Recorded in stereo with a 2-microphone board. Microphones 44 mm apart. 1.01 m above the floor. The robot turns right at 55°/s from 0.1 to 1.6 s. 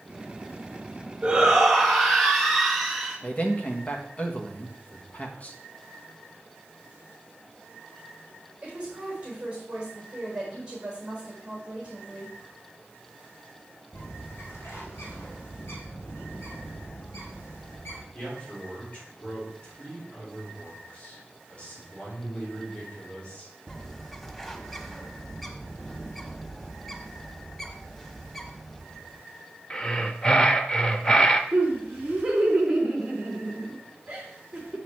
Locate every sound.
1.2 s a shout: 20° right (ahead or behind), 1.4 m; by 3.2 s centre (ahead or behind), 1.4 m
3.2 s a man speaking: 35° left (ahead or behind), 1.5 m
8.6 s a woman speaking: 25° right (ahead or behind), 4 m
13.9 s a bird: 75° left (ahead or behind), 3.5 m
18.1 s a man speaking: 30° left (ahead or behind), 3.5 m
23.7 s a bird: 5° left (ahead or behind), 1.1 m
29.7 s breathing: 15° left (ahead or behind), 0.7 m
31.5 s laughter: 20° right (ahead or behind), 3 m